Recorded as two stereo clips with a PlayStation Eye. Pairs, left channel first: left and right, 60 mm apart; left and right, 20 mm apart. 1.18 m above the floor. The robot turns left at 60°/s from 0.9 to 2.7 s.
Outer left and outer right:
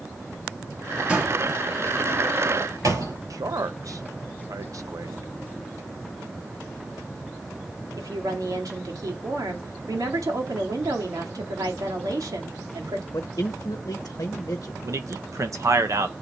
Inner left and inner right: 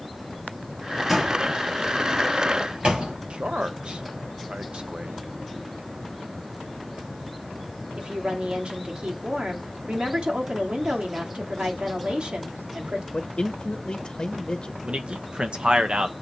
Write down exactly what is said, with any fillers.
Sharks, I exclaimed. If you run the engine to keep warm, remember to open a window enough to provide ventilation. And Prince was infinitely tiny midget. When he, Prince hired out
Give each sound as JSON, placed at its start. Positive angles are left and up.
{"t": 1.1, "sound": "a door slam", "side_deg": -15, "distance_m": 6.0}
{"t": 3.3, "sound": "a man speaking", "side_deg": -65, "distance_m": 0.7}
{"t": 8.0, "sound": "a woman speaking", "side_deg": -85, "distance_m": 2.5}
{"t": 13.1, "sound": "a man speaking", "side_deg": 65, "distance_m": 0.9}
{"t": 14.8, "sound": "a man speaking", "side_deg": -60, "distance_m": 1.1}